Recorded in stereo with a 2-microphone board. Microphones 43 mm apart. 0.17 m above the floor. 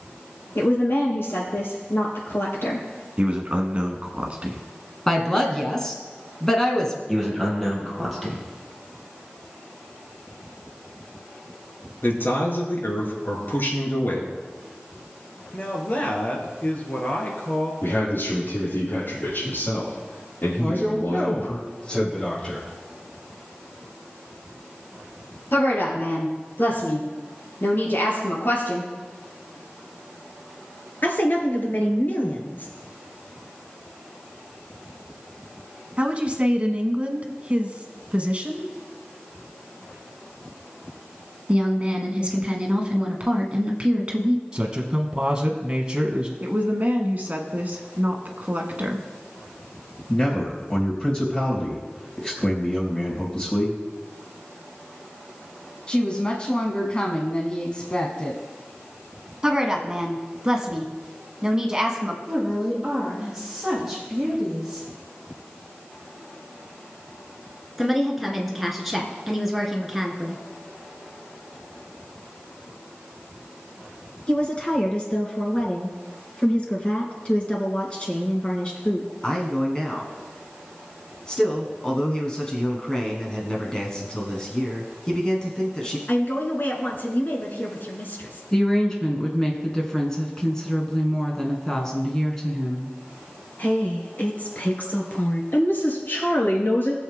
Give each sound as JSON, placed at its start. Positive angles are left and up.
{"t": 0.6, "sound": "a woman speaking", "side_deg": 70, "distance_m": 4.0}
{"t": 3.2, "sound": "a man speaking", "side_deg": -30, "distance_m": 1.2}
{"t": 5.1, "sound": "a woman speaking", "side_deg": 10, "distance_m": 1.5}
{"t": 7.1, "sound": "a man speaking", "side_deg": 5, "distance_m": 4.5}
{"t": 12.0, "sound": "a man speaking", "side_deg": 60, "distance_m": 3.5}
{"t": 15.5, "sound": "a man speaking", "side_deg": 40, "distance_m": 3.0}
{"t": 17.8, "sound": "a man speaking", "side_deg": 50, "distance_m": 5.0}
{"t": 20.6, "sound": "a man speaking", "side_deg": 20, "distance_m": 6.5}
{"t": 25.5, "sound": "a woman speaking", "side_deg": 60, "distance_m": 3.5}
{"t": 31.0, "sound": "a woman speaking", "side_deg": 50, "distance_m": 2.5}
{"t": 36.0, "sound": "a woman speaking", "side_deg": -30, "distance_m": 1.2}
{"t": 41.5, "sound": "a woman speaking", "side_deg": -30, "distance_m": 1.7}
{"t": 44.5, "sound": "a man speaking", "side_deg": -25, "distance_m": 1.1}
{"t": 46.4, "sound": "a woman speaking", "side_deg": -40, "distance_m": 1.3}
{"t": 50.1, "sound": "a man speaking", "side_deg": 25, "distance_m": 3.5}
{"t": 55.9, "sound": "a woman speaking", "side_deg": 25, "distance_m": 1.3}
{"t": 59.4, "sound": "a woman speaking", "side_deg": -20, "distance_m": 1.5}
{"t": 62.3, "sound": "a woman speaking", "side_deg": -10, "distance_m": 6.0}
{"t": 67.8, "sound": "a woman speaking", "side_deg": -5, "distance_m": 2.0}
{"t": 74.3, "sound": "a woman speaking", "side_deg": 30, "distance_m": 3.0}
{"t": 79.2, "sound": "a man speaking", "side_deg": 20, "distance_m": 1.7}
{"t": 86.1, "sound": "a woman speaking", "side_deg": 55, "distance_m": 2.0}
{"t": 88.5, "sound": "a woman speaking", "side_deg": 15, "distance_m": 2.0}
{"t": 93.6, "sound": "a woman speaking", "side_deg": 45, "distance_m": 2.5}
{"t": 95.5, "sound": "a woman speaking", "side_deg": 60, "distance_m": 4.0}